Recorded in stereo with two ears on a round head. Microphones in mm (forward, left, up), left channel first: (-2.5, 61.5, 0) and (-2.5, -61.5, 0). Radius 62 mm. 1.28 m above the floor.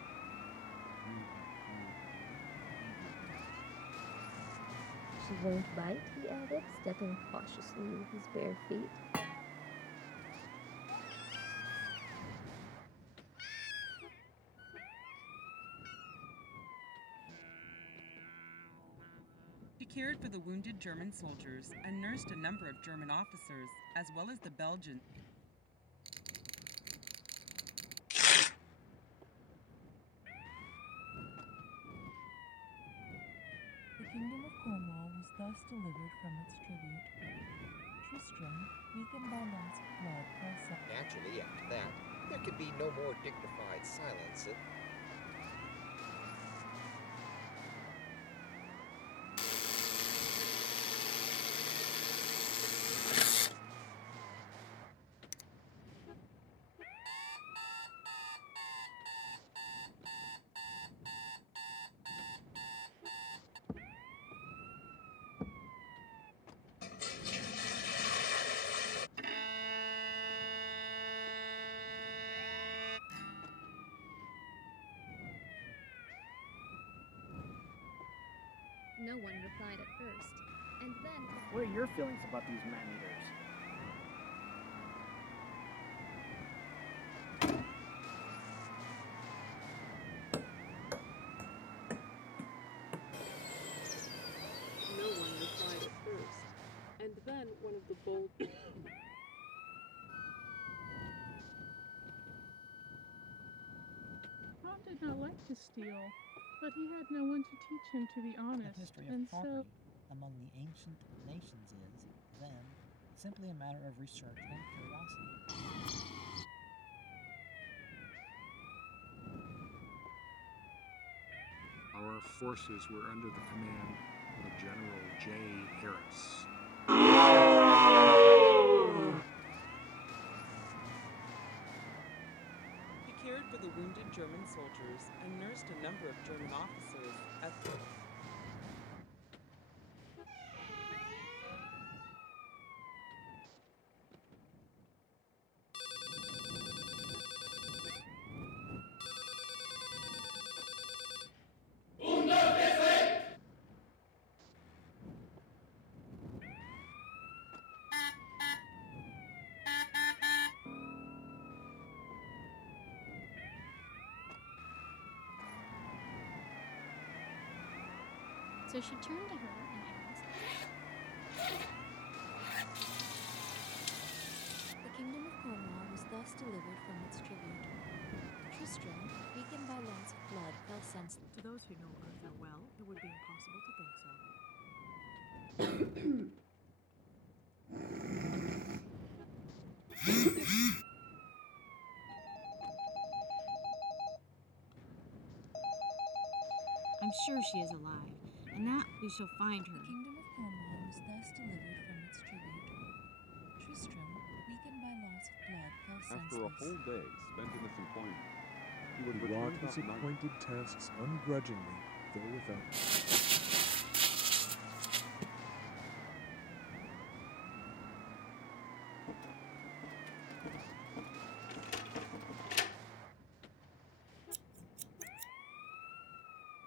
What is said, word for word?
She won't bite, he added, stepping cautiously with his bare feet. She cared for the wounded German soldiers and nursed a number of German officers, as well as the Belgian. The Kingdom of Cornwall was thus delivered from its tribute. Tristram, weakened by loss of blood, fell silent. Naturally, after that, there could be no more dignified silence. No one replied at first, and then... What are your feelings about these man-eaters? No one replied at first, and then one of the bold... Tom did not like to steal. But he had no one to teach him to be honest, the history of and property so... among the ancient nations is, then, simply a matter of research and curiosity. Our forces were under the command of General J. Harris. Cared for the wounded German soldiers and nursed a number of German officers at the... So she turned to her and asked, The Kingdom of Cornwall was thus delivered from its tribute. Tristram, weakened by loss of blood, fell senseless. To those who know Arthur well, it would be impossible to think so. I'm sure she is alive. And now we shall find her. The Kingdom of Cornwall was thus delivered from its tribute. Tristram, weakened by loss of blood, fell senseless. After a whole day spent in this employment, he would wrought his appointed tasks ungrudgingly, though without...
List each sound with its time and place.
0.9 s a man speaking: 85° left
5.2 s a woman speaking: 25° right (ahead or behind)
9.1 s a thud: 10° right (ahead or behind)
10.9 s a baby crying: 85° left
17.1 s singing: 40° right (ahead or behind)
19.8 s a woman speaking: 75° right (ahead or behind)
25.1 s ticking: 40° right (ahead or behind)
28.1 s tearing paper: 60° left (ahead or behind)
34.0 s a woman speaking: 15° left (ahead or behind)
40.9 s a man speaking: 50° left (ahead or behind)
49.4 s a buzzer: 40° left (ahead or behind)
55.3 s a finger snap: 70° left (ahead or behind)
57.0 s an alarm clock: 40° right (ahead or behind)
63.7 s a thud: centre (ahead or behind)
66.8 s a toilet flushing: 75° left (ahead or behind)
69.2 s a violin: 75° right (ahead or behind)
73.1 s a guitar: 80° right
79.0 s a woman speaking: 65° right (ahead or behind)
81.5 s a man speaking: 15° right (ahead or behind)
87.4 s a door slam: 55° left (ahead or behind)
90.3 s running footsteps: 15° right (ahead or behind)
93.1 s a bird: 60° left (ahead or behind)
94.9 s a woman speaking: 85° left
98.4 s a cough: 45° right (ahead or behind)
100.1 s a flute: 40° left (ahead or behind)
104.6 s a woman speaking: 85° right
108.6 s a man speaking: 50° right (ahead or behind)
115.5 s a bird: 45° left (ahead or behind)
121.9 s a man speaking: centre (ahead or behind)
126.9 s a scream: 15° right (ahead or behind)
133.1 s a woman speaking: 45° left (ahead or behind)
137.6 s a door slam: 55° left (ahead or behind)
140.3 s a squeak: 50° right (ahead or behind)
145.7 s a ringtone: 45° left (ahead or behind)
152.0 s a shout: 65° left (ahead or behind)
157.9 s a car horn: 80° left
160.7 s a piano: 30° right (ahead or behind)
168.7 s a woman speaking: 5° right (ahead or behind)
170.2 s a zipper: 75° left (ahead or behind)
172.8 s frying: 45° left (ahead or behind)
174.8 s a woman speaking: 5° left (ahead or behind)
181.3 s a woman speaking: 15° left (ahead or behind)
185.6 s a cough: 75° right (ahead or behind)
189.9 s a phone buzzing: 75° left (ahead or behind)
192.1 s a phone ringing: 40° left (ahead or behind)
197.0 s a woman speaking: 45° right (ahead or behind)
199.7 s a woman speaking: 60° right (ahead or behind)
206.1 s a man speaking: 50° left (ahead or behind)
209.1 s a man speaking: 20° right (ahead or behind)
212.7 s crumpling: 40° right (ahead or behind)
219.1 s a rattle: 55° left (ahead or behind)
221.5 s a sliding door: 60° left (ahead or behind)
224.3 s scissors: 55° right (ahead or behind)